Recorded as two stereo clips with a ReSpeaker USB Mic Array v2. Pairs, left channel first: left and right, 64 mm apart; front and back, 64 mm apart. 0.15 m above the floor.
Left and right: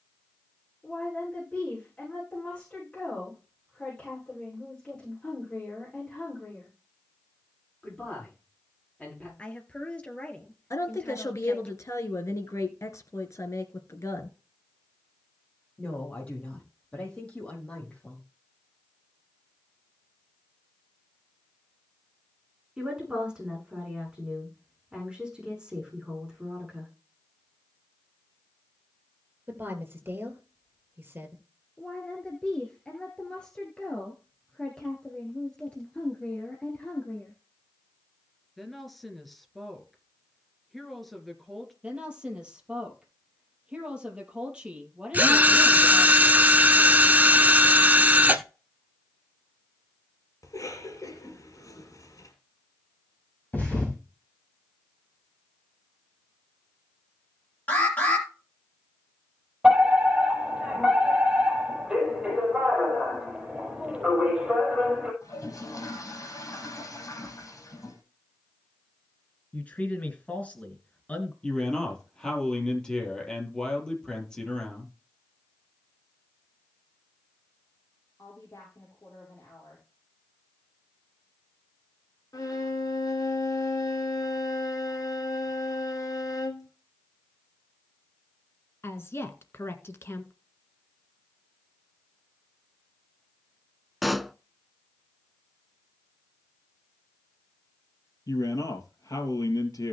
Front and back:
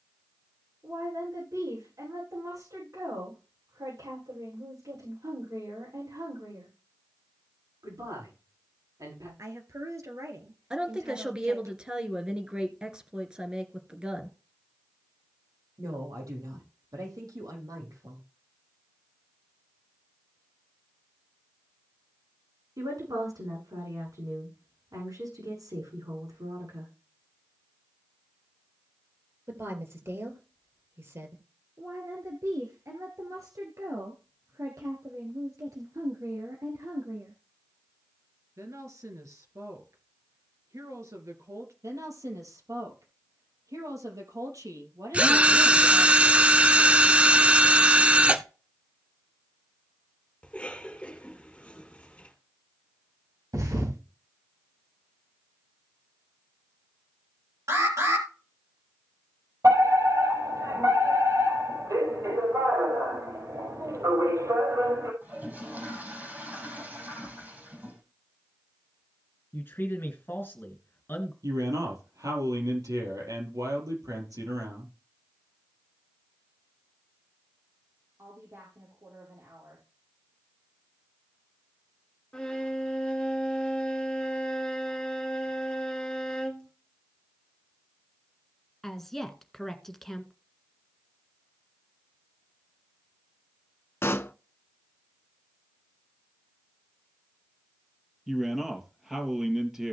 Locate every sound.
0.8 s a woman speaking: 165° left, 9 m
7.8 s a man speaking: 165° left, 9 m
9.4 s a woman speaking: 160° left, 2.5 m
10.7 s a woman speaking: 105° left, 2 m
15.8 s a woman speaking: 165° left, 5.5 m
22.8 s a woman speaking: 165° right, 8 m
29.5 s a woman speaking: 140° right, 3.5 m
31.8 s a woman speaking: 165° left, 2 m
38.6 s a woman speaking: straight behind, 2.5 m
41.8 s a woman speaking: 165° right, 3.5 m
45.1 s a drill: 125° right, 0.6 m
50.4 s a cough: 70° left, 3.5 m
53.5 s a thud: 155° left, 8 m
57.7 s an alarm: 155° left, 4 m
59.6 s a fire alarm: 165° right, 6 m
65.2 s a toilet flushing: 120° left, 4 m
69.5 s a man speaking: 35° left, 2 m
71.4 s a man speaking: 170° left, 4 m
78.2 s a woman speaking: 135° left, 4.5 m
82.3 s a violin: 75° left, 2.5 m
88.8 s a woman speaking: 80° left, 1.5 m
94.0 s a pop: straight ahead, 0.5 m
98.3 s a man speaking: 95° left, 3 m